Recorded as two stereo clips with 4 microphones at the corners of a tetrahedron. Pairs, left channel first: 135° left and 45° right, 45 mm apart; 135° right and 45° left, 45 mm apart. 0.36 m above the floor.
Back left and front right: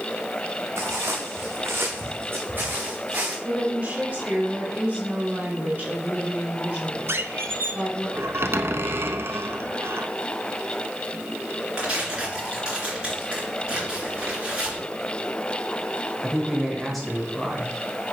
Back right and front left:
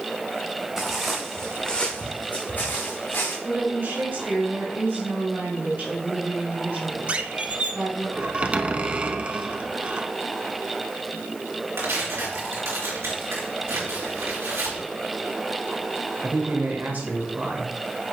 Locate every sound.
0.8 s footsteps: 35° right, 1.6 m; by 3.4 s 105° right, 1.9 m
3.5 s a woman speaking: 15° left, 2.5 m
7.1 s a squeak: 15° right, 0.6 m
11.8 s tearing paper: 25° left, 2.5 m
16.2 s a man speaking: 50° left, 1.2 m